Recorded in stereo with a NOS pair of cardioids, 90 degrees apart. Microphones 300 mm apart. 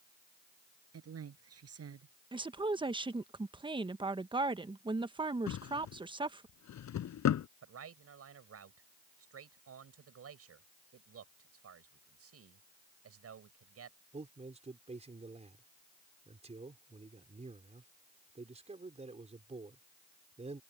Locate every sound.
0.9 s a woman speaking: 50° right
2.3 s a woman speaking: 15° right
5.5 s a drawer: 65° left
7.6 s a man speaking: 50° right
14.1 s a man speaking: 20° right